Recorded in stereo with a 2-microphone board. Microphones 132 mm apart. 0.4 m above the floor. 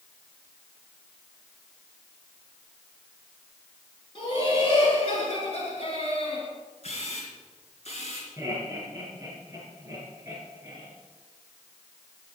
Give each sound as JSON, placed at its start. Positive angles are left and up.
{"t": 4.2, "sound": "laughter", "side_deg": 40, "distance_m": 7.0}
{"t": 6.8, "sound": "a camera shutter", "side_deg": 55, "distance_m": 3.5}
{"t": 8.4, "sound": "laughter", "side_deg": -15, "distance_m": 5.5}